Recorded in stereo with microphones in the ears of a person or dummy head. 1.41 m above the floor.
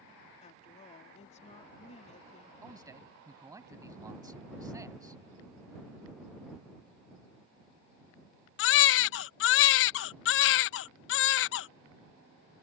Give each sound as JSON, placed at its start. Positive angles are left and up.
{"t": 0.4, "sound": "a woman speaking", "side_deg": 35}
{"t": 2.6, "sound": "a man speaking", "side_deg": -15}
{"t": 8.6, "sound": "a baby crying", "side_deg": 65}